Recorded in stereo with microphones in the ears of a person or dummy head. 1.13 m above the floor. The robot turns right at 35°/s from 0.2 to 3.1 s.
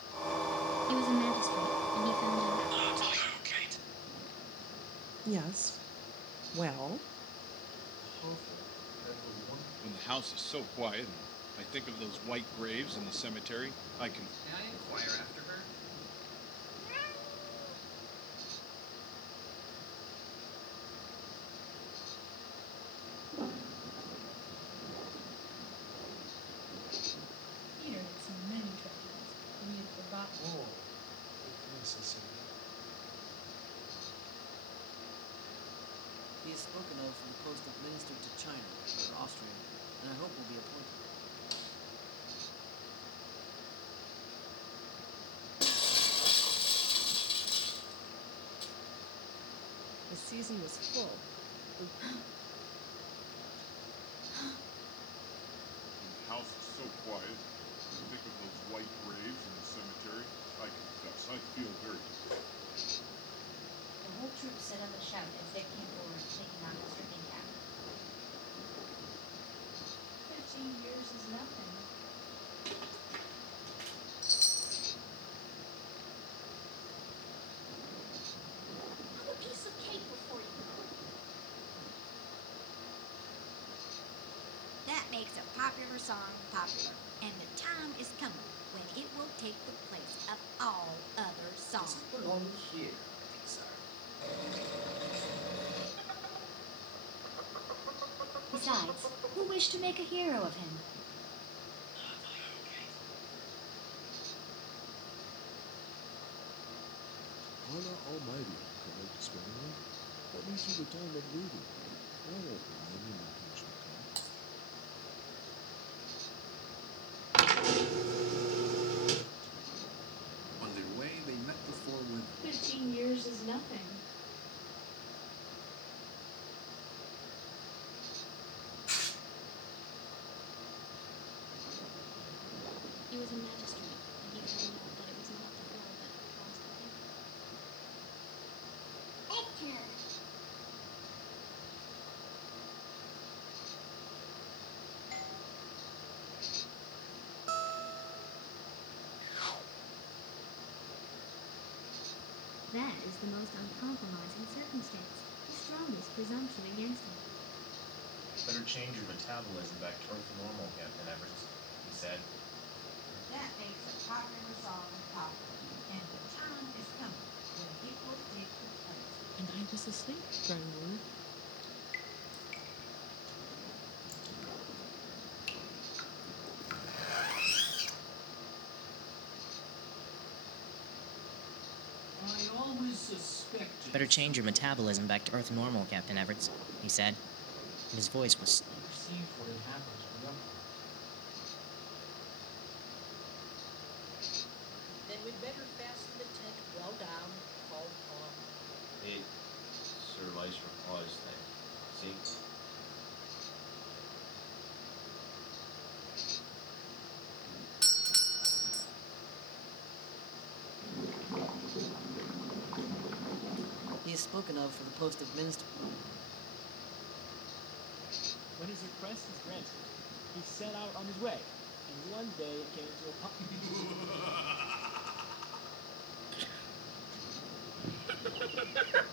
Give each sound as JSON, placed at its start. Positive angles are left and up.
{"t": 0.9, "sound": "a woman speaking", "azimuth_deg": -10, "distance_m": 1.3}
{"t": 2.7, "sound": "whispering", "side_deg": -70, "distance_m": 2.5}
{"t": 5.2, "sound": "a woman speaking", "side_deg": -5, "distance_m": 0.7}
{"t": 8.0, "sound": "a man speaking", "side_deg": 75, "distance_m": 3.5}
{"t": 9.8, "sound": "a man speaking", "side_deg": -5, "distance_m": 0.8}
{"t": 14.4, "sound": "a man speaking", "side_deg": -60, "distance_m": 3.0}
{"t": 16.8, "sound": "a cat meowing", "side_deg": 40, "distance_m": 0.8}
{"t": 23.3, "sound": "a piano", "side_deg": -20, "distance_m": 2.0}
{"t": 27.8, "sound": "a woman speaking", "side_deg": -25, "distance_m": 5.0}
{"t": 30.4, "sound": "a man speaking", "side_deg": -40, "distance_m": 3.5}
{"t": 36.4, "sound": "a man speaking", "side_deg": -85, "distance_m": 1.6}
{"t": 41.5, "sound": "a snare drum", "side_deg": 20, "distance_m": 1.6}
{"t": 45.6, "sound": "breaking glass", "side_deg": 30, "distance_m": 1.4}
{"t": 50.1, "sound": "a woman speaking", "side_deg": -50, "distance_m": 0.5}
{"t": 52.0, "sound": "a gasp", "side_deg": 60, "distance_m": 7.0}
{"t": 56.0, "sound": "a man speaking", "side_deg": 15, "distance_m": 1.8}
{"t": 62.2, "sound": "a whoosh", "side_deg": 85, "distance_m": 3.0}
{"t": 64.0, "sound": "a woman speaking", "side_deg": 20, "distance_m": 7.5}
{"t": 70.3, "sound": "a woman speaking", "side_deg": 20, "distance_m": 5.0}
{"t": 72.7, "sound": "a rattle", "side_deg": -45, "distance_m": 5.0}
{"t": 74.2, "sound": "a chime", "side_deg": 10, "distance_m": 1.0}
{"t": 79.2, "sound": "a woman speaking", "side_deg": -30, "distance_m": 4.0}
{"t": 84.9, "sound": "a woman speaking", "side_deg": -70, "distance_m": 1.8}
{"t": 91.8, "sound": "a man speaking", "side_deg": -70, "distance_m": 5.0}
{"t": 94.2, "sound": "a drill", "side_deg": 60, "distance_m": 7.0}
{"t": 96.0, "sound": "laughter", "side_deg": -85, "distance_m": 5.5}
{"t": 98.5, "sound": "a woman speaking", "side_deg": -20, "distance_m": 3.0}
{"t": 102.0, "sound": "whispering", "side_deg": 45, "distance_m": 4.0}
{"t": 107.6, "sound": "a man speaking", "side_deg": 30, "distance_m": 0.7}
{"t": 114.2, "sound": "typing on a keyboard", "side_deg": -15, "distance_m": 4.0}
{"t": 117.3, "sound": "a drill", "side_deg": -40, "distance_m": 2.5}
{"t": 120.6, "sound": "a man speaking", "side_deg": -85, "distance_m": 2.5}
{"t": 122.4, "sound": "a woman speaking", "side_deg": 40, "distance_m": 3.0}
{"t": 128.9, "sound": "tearing paper", "side_deg": 60, "distance_m": 6.0}
{"t": 133.1, "sound": "a woman speaking", "side_deg": 30, "distance_m": 2.0}
{"t": 139.3, "sound": "a child speaking", "side_deg": 25, "distance_m": 1.7}
{"t": 145.1, "sound": "a doorbell", "side_deg": 55, "distance_m": 7.5}
{"t": 147.5, "sound": "a guitar", "side_deg": -60, "distance_m": 1.0}
{"t": 149.2, "sound": "a whoosh", "side_deg": 25, "distance_m": 0.6}
{"t": 152.7, "sound": "a woman speaking", "side_deg": 65, "distance_m": 1.3}
{"t": 158.5, "sound": "a man speaking", "side_deg": 10, "distance_m": 6.0}
{"t": 163.3, "sound": "a woman speaking", "side_deg": 20, "distance_m": 6.0}
{"t": 169.4, "sound": "a woman speaking", "side_deg": 40, "distance_m": 0.6}
{"t": 171.6, "sound": "dripping", "side_deg": 55, "distance_m": 1.3}
{"t": 176.6, "sound": "a zipper", "side_deg": 45, "distance_m": 2.0}
{"t": 182.2, "sound": "a man speaking", "side_deg": 60, "distance_m": 6.5}
{"t": 183.9, "sound": "a man speaking", "side_deg": -60, "distance_m": 0.6}
{"t": 188.7, "sound": "a man speaking", "side_deg": 25, "distance_m": 5.5}
{"t": 195.1, "sound": "a man speaking", "side_deg": -5, "distance_m": 4.5}
{"t": 199.0, "sound": "a man speaking", "side_deg": 35, "distance_m": 4.5}
{"t": 202.2, "sound": "a cowbell", "side_deg": 60, "distance_m": 3.5}
{"t": 207.8, "sound": "a doorbell", "side_deg": 5, "distance_m": 1.2}
{"t": 210.8, "sound": "boiling", "side_deg": -5, "distance_m": 5.5}
{"t": 214.1, "sound": "a man speaking", "side_deg": -75, "distance_m": 1.2}
{"t": 215.7, "sound": "a piano", "side_deg": -75, "distance_m": 5.0}
{"t": 218.6, "sound": "a man speaking", "side_deg": 5, "distance_m": 1.4}
{"t": 223.4, "sound": "laughter", "side_deg": 75, "distance_m": 2.5}
{"t": 226.3, "sound": "laughter", "side_deg": -40, "distance_m": 0.8}